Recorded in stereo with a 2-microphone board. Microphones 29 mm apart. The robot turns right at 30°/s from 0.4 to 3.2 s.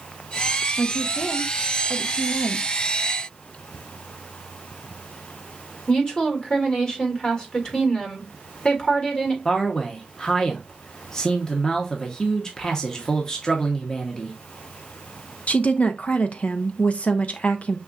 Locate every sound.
0.8 s a woman speaking: 10° right, 0.8 m; by 2.7 s 50° left, 0.8 m
5.9 s a woman speaking: 35° left (ahead or behind), 2 m
9.4 s a man speaking: 25° left (ahead or behind), 0.9 m
15.5 s a woman speaking: 50° left (ahead or behind), 0.6 m